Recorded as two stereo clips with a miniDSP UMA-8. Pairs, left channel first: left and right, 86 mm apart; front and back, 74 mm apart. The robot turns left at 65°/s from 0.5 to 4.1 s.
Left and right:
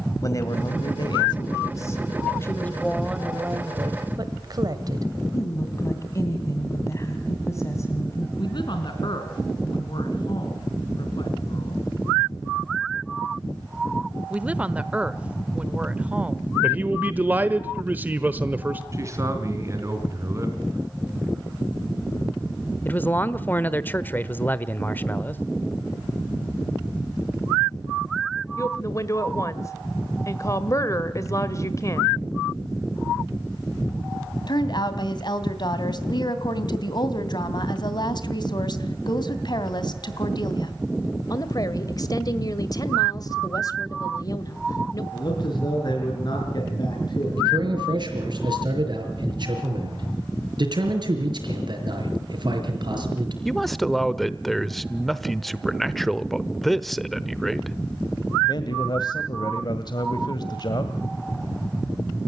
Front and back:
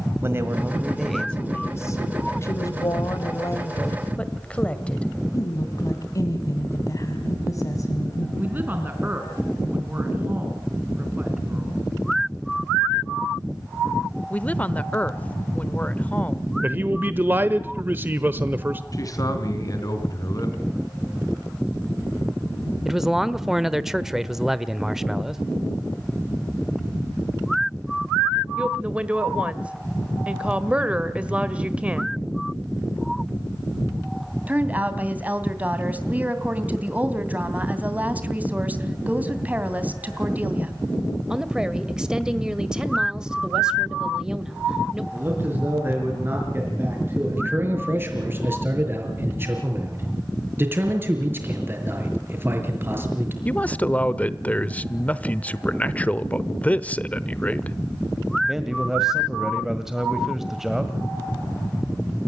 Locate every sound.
0.2 s a man speaking: 130° left, 2 m; by 2.3 s 10° left, 2 m
2.4 s a woman speaking: 40° left, 2 m; by 5.1 s 70° right, 2 m
5.3 s a woman speaking: 40° left, 2 m
8.4 s a woman speaking: 115° left, 3.5 m
14.3 s a woman speaking: 40° right, 0.9 m
16.6 s a man speaking: 140° right, 0.9 m
18.9 s a man speaking: 35° right, 4.5 m
22.9 s a man speaking: 105° left, 0.9 m
28.6 s a woman speaking: 115° left, 1.7 m
34.5 s a woman speaking: 115° left, 2.5 m
41.3 s a woman speaking: 105° left, 1.9 m
45.1 s a man speaking: 120° left, 5 m
47.4 s a man speaking: 120° right, 5.5 m
53.5 s a man speaking: 5° left, 0.8 m
58.5 s a man speaking: 95° left, 1.6 m